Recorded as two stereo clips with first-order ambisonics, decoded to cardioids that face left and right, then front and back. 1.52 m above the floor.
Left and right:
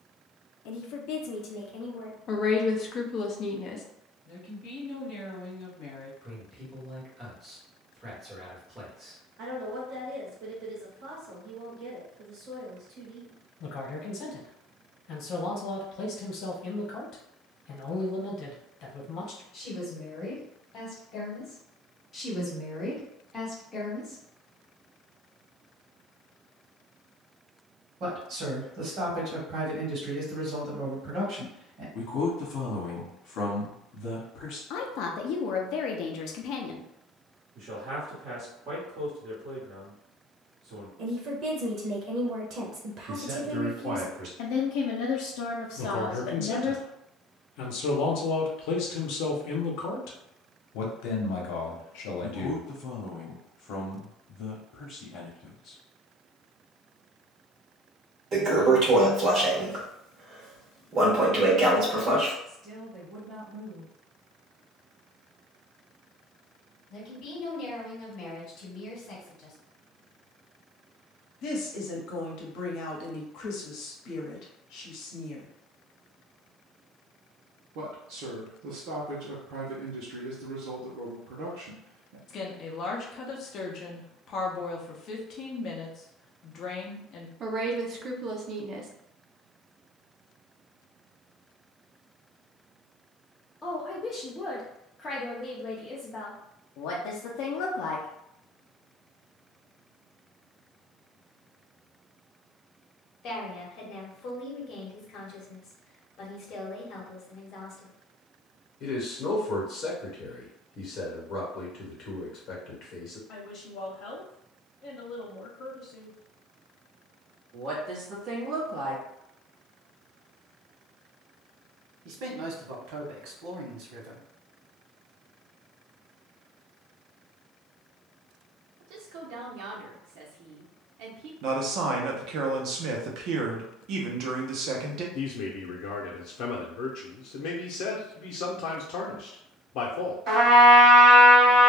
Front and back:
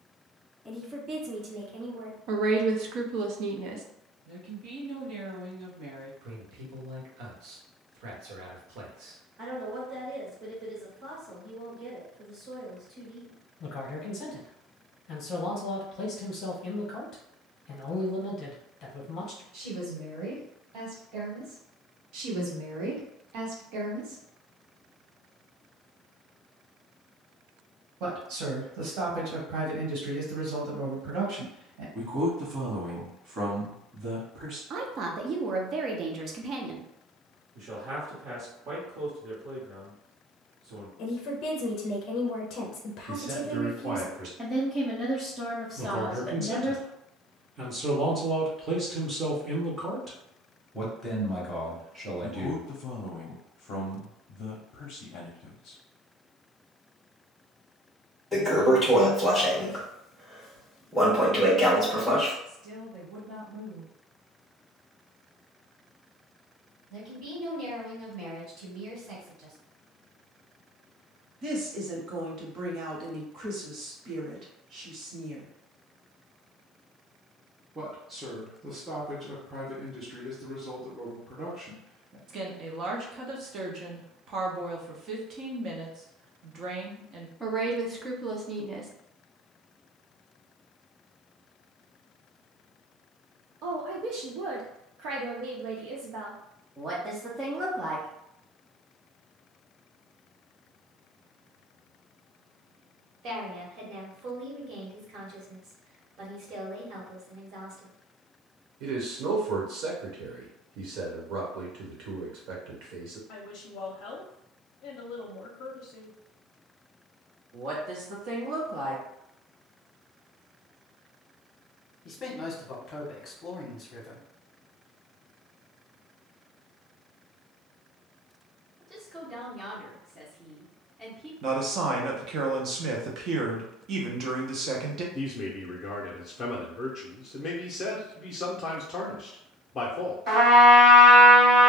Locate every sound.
0.7 s a woman speaking: 90° left, 0.5 m; by 2.2 s 145° left, 1.1 m
2.3 s a woman speaking: 150° left, 0.5 m
4.2 s a woman speaking: 130° left, 1.2 m
6.2 s a man speaking: 170° right, 1.1 m
9.4 s a woman speaking: 130° right, 1.1 m
13.6 s a man speaking: 50° left, 0.9 m
19.5 s a woman speaking: 140° left, 1.3 m
22.1 s a woman speaking: 165° left, 1.0 m
28.0 s a man speaking: 145° right, 1.5 m
31.9 s a man speaking: 125° left, 1.2 m
34.7 s a woman speaking: 125° left, 0.5 m
37.5 s a man speaking: 140° right, 1.1 m
41.0 s a woman speaking: 50° right, 0.5 m
43.1 s a man speaking: 135° right, 1.0 m
44.4 s a woman speaking: 95° left, 0.5 m
45.8 s a man speaking: 105° left, 0.7 m
50.7 s a man speaking: 90° left, 0.8 m
52.2 s a man speaking: 40° left, 0.7 m
58.3 s a toilet flushing: 95° right, 1.0 m
62.5 s a woman speaking: 145° right, 0.9 m
66.9 s a woman speaking: 135° left, 1.3 m
71.4 s a woman speaking: 125° left, 1.0 m
77.8 s a man speaking: 95° right, 0.7 m
82.3 s a woman speaking: 135° left, 0.6 m
87.4 s a woman speaking: 110° right, 0.5 m
93.6 s a woman speaking: 160° left, 0.5 m
96.8 s a woman speaking: 105° left, 0.5 m
103.2 s a woman speaking: 135° left, 1.1 m
108.8 s a man speaking: 145° left, 1.2 m
113.3 s a woman speaking: 35° left, 0.6 m
117.5 s a woman speaking: 145° right, 0.9 m
122.0 s a man speaking: 70° right, 0.9 m
128.8 s a woman speaking: 105° right, 0.8 m
131.4 s a man speaking: 130° right, 0.7 m
135.1 s a man speaking: 70° left, 0.6 m
140.3 s a trumpet: 130° right, 1.7 m